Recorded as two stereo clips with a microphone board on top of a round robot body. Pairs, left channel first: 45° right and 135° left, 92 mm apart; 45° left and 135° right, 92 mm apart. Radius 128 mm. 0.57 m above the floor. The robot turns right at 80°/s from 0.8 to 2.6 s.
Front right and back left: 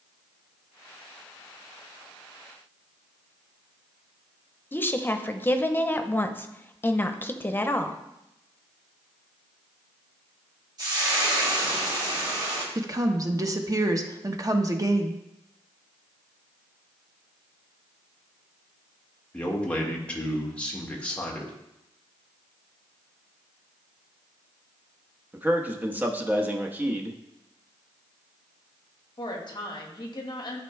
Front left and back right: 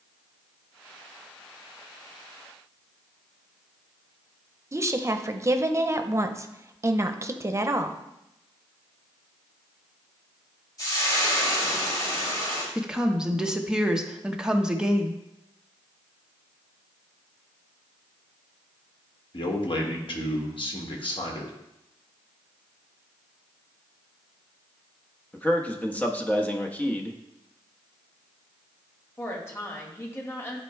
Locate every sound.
4.7 s a woman speaking: 100° right, 0.8 m
10.8 s frying: 95° left, 2.5 m
12.8 s a woman speaking: 145° left, 1.0 m
19.3 s a man speaking: 30° left, 1.6 m
25.3 s a man speaking: 95° left, 1.0 m
29.2 s a woman speaking: 15° right, 1.6 m